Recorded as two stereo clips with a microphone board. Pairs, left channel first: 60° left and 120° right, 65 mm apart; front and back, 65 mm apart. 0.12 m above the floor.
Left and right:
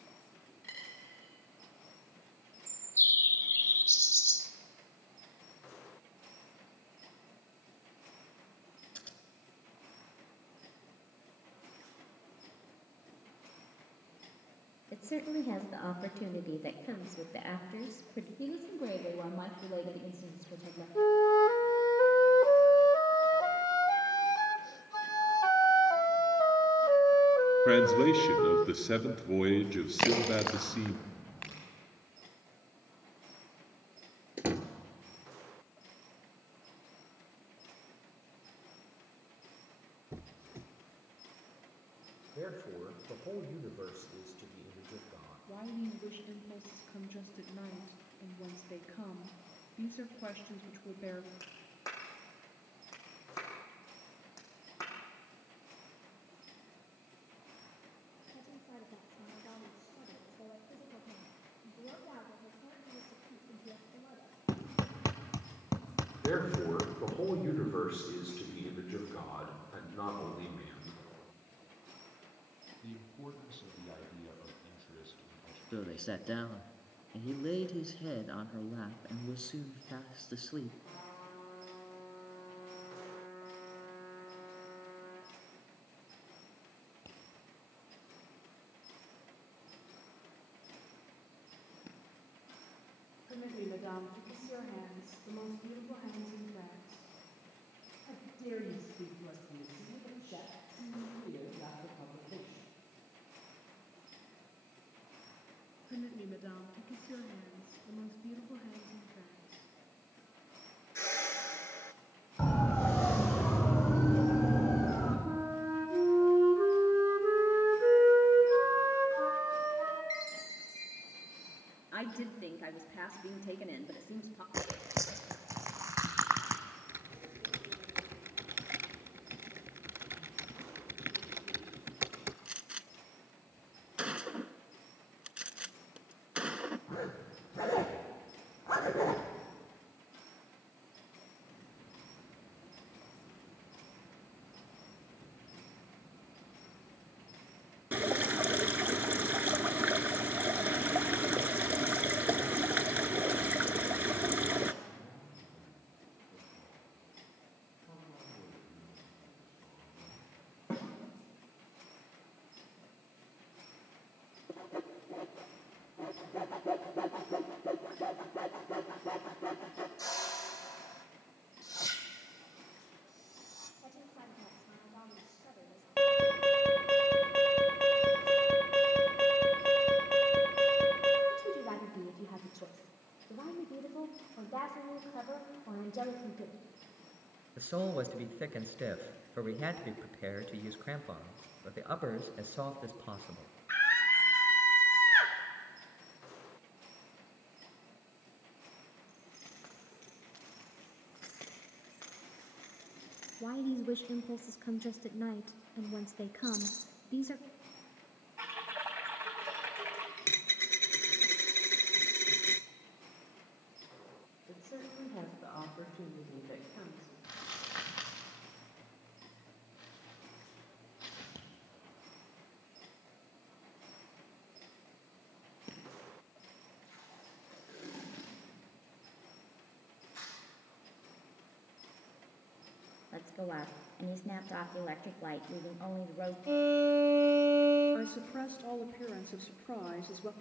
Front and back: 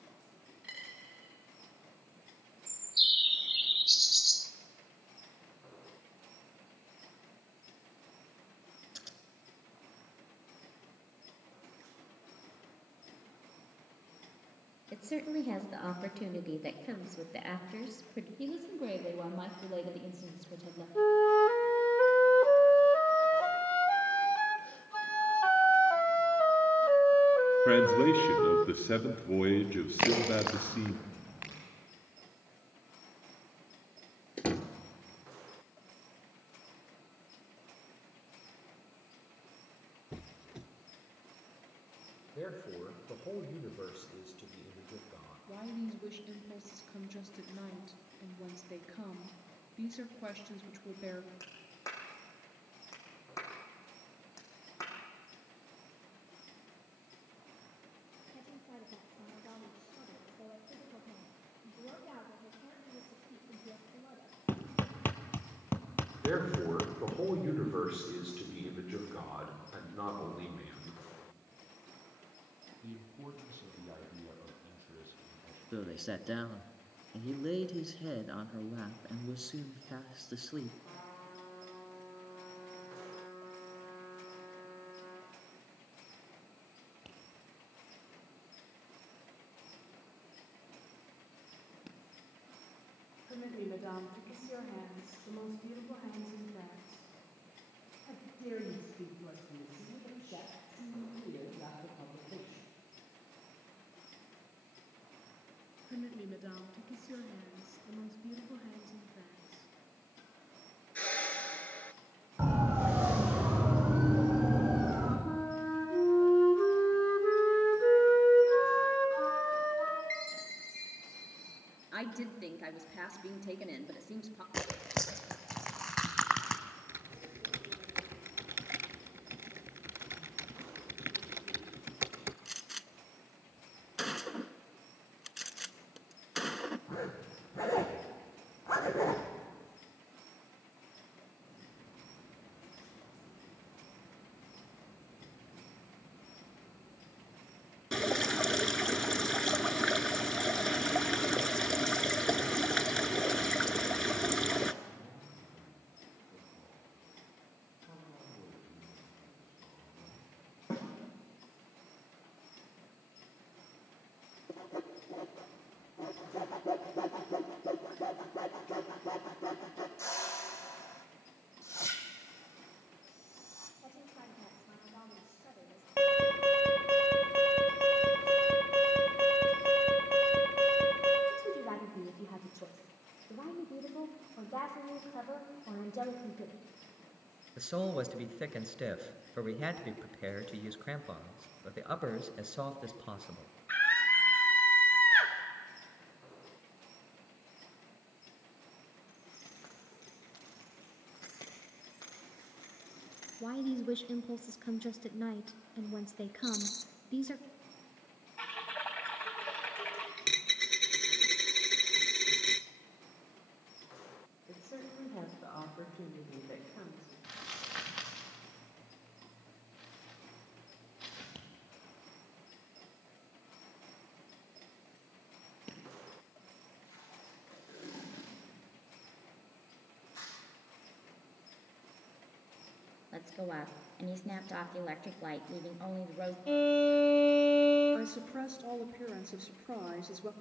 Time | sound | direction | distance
0.6 | a dropped coin | 105° left | 8 m
2.7 | a bird | 95° left | 0.7 m
8.9 | scissors | 100° left | 1.7 m
14.9 | a woman speaking | 90° left | 2 m
18.4 | a woman speaking | 90° left | 3 m
20.9 | a flute | 65° left | 0.6 m
27.6 | a man speaking | 40° right | 1.9 m
30.0 | a crack | 120° left | 6 m
34.4 | a door slam | 65° right | 1.6 m
40.1 | a squeak | 110° right | 0.7 m
42.4 | a man speaking | 60° right | 2.5 m
45.5 | a woman speaking | 100° left | 2.0 m
51.4 | a clap | 30° left | 5.5 m
58.3 | a woman speaking | 75° left | 3.5 m
64.5 | hammering | 50° left | 1.1 m
66.2 | a man speaking | 100° left | 9 m
72.8 | a man speaking | 125° left | 3.5 m
75.7 | a man speaking | 110° left | 1.1 m
80.8 | a trumpet | 60° left | 9 m
87.0 | tapping | 95° left | 2.5 m
93.3 | a woman speaking | 45° left | 8 m
98.1 | a woman speaking | 60° left | 6.5 m
99.5 | a man speaking | 40° left | 7.5 m
105.9 | a woman speaking | 90° left | 1.7 m
111.0 | a whoosh | 50° left | 0.8 m
112.4 | a siren | 120° left | 4 m
115.2 | a flute | 65° right | 4.5 m
120.1 | a chime | 75° left | 5.5 m
121.9 | a woman speaking | 95° left | 2 m
124.5 | tearing paper | 80° right | 1.8 m
126.9 | typing on a keyboard | 150° right | 0.7 m
132.4 | a gunshot | 100° right | 0.5 m
136.9 | a zipper | 35° left | 3 m
141.4 | a hiss | 40° left | 8.5 m
147.9 | dripping | 80° right | 1.0 m
154.8 | a man speaking | 75° left | 9.5 m
160.7 | a snare drum | 10° left | 8 m
164.5 | sawing | 5° left | 2.5 m
170.0 | a whoosh | 40° left | 2 m
173.8 | a woman speaking | 50° left | 5.5 m
176.0 | an alarm | 125° left | 3 m
181.3 | a woman speaking | 40° left | 4.5 m
187.6 | a man speaking | 115° right | 1.4 m
193.7 | a scream | 40° left | 1.8 m
199.1 | keys jangling | 10° left | 8 m
203.4 | a woman speaking | 65° left | 1.3 m
206.4 | a rattle | 90° right | 0.9 m
208.4 | typing on a keyboard | 65° right | 3.5 m
210.2 | a dropped coin | 80° left | 0.5 m
214.5 | a woman speaking | 45° left | 6.5 m
217.2 | crumpling | 85° left | 5.5 m
221.3 | tapping | 75° left | 3.5 m
226.8 | tape being pulled | 15° left | 9 m
233.1 | a woman speaking | 85° left | 1.8 m
236.5 | a violin | 75° right | 1.0 m
237.9 | a woman speaking | 115° left | 1.8 m